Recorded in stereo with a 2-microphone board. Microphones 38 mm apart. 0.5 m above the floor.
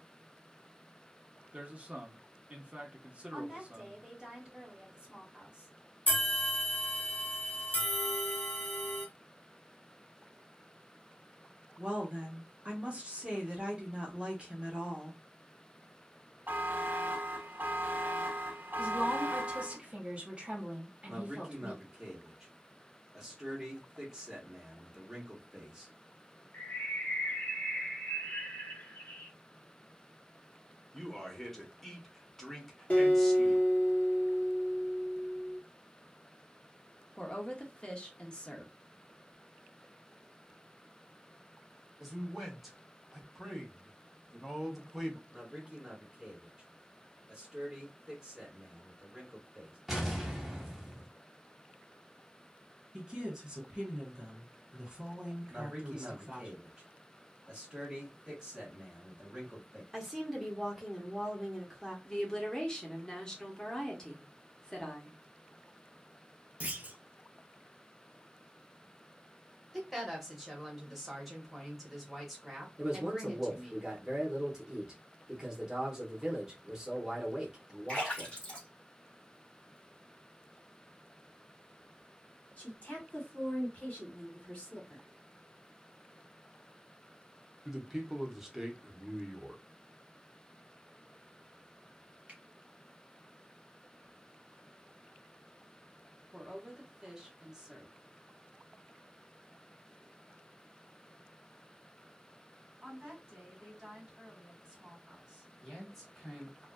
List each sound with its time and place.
1.5 s a man speaking: 35° right (ahead or behind), 0.7 m
3.3 s a woman speaking: 20° right (ahead or behind), 1.7 m
6.1 s a bell: 55° left (ahead or behind), 0.9 m
11.8 s a woman speaking: 30° right (ahead or behind), 1.0 m
16.5 s a buzzer: 55° right (ahead or behind), 0.7 m
18.8 s a woman speaking: 30° right (ahead or behind), 1.2 m
21.1 s a man speaking: 10° right (ahead or behind), 1.1 m
26.5 s a bird: 50° left (ahead or behind), 0.6 m
30.9 s a man speaking: 5° left (ahead or behind), 0.8 m
32.9 s a guitar: 35° left (ahead or behind), 1.1 m
37.2 s a woman speaking: 25° left (ahead or behind), 0.7 m
42.0 s a man speaking: 5° right (ahead or behind), 0.9 m
45.3 s a man speaking: 10° right (ahead or behind), 1.8 m
49.9 s an explosion: 5° right (ahead or behind), 0.8 m
52.9 s a woman speaking: 20° right (ahead or behind), 1.7 m
55.5 s a man speaking: 20° right (ahead or behind), 1.7 m
59.9 s a woman speaking: 5° right (ahead or behind), 1.1 m
62.0 s a woman speaking: 20° left (ahead or behind), 0.9 m
66.6 s a clunk: 40° right (ahead or behind), 0.6 m
69.7 s a woman speaking: 5° right (ahead or behind), 1.1 m
72.8 s a man speaking: 15° right (ahead or behind), 0.8 m
77.9 s a splash: 25° left (ahead or behind), 1.4 m
82.6 s a woman speaking: 40° left (ahead or behind), 1.4 m
87.7 s a man speaking: 10° right (ahead or behind), 0.7 m
92.3 s a finger snap: 35° right (ahead or behind), 1.0 m
96.3 s a woman speaking: 15° right (ahead or behind), 0.7 m
102.8 s a woman speaking: 5° right (ahead or behind), 1.6 m
105.6 s a man speaking: 5° left (ahead or behind), 1.4 m